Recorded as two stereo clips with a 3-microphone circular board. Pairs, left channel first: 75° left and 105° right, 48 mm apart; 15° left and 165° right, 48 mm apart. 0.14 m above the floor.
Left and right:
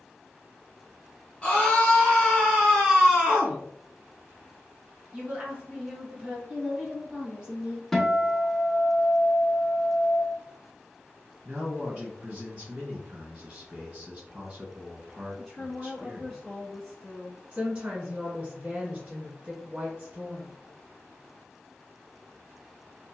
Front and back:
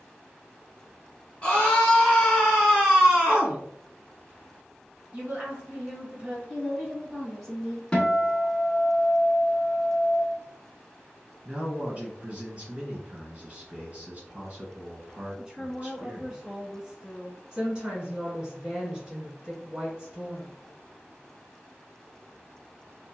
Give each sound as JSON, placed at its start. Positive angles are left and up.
{"t": 1.4, "sound": "a scream", "azimuth_deg": 45, "distance_m": 1.7}
{"t": 5.1, "sound": "a woman speaking", "azimuth_deg": -140, "distance_m": 1.7}
{"t": 6.5, "sound": "a woman speaking", "azimuth_deg": -65, "distance_m": 1.4}
{"t": 7.9, "sound": "a guitar", "azimuth_deg": 10, "distance_m": 0.7}
{"t": 11.4, "sound": "a man speaking", "azimuth_deg": -130, "distance_m": 2.0}
{"t": 15.4, "sound": "a woman speaking", "azimuth_deg": 150, "distance_m": 1.1}
{"t": 17.5, "sound": "a woman speaking", "azimuth_deg": -115, "distance_m": 1.4}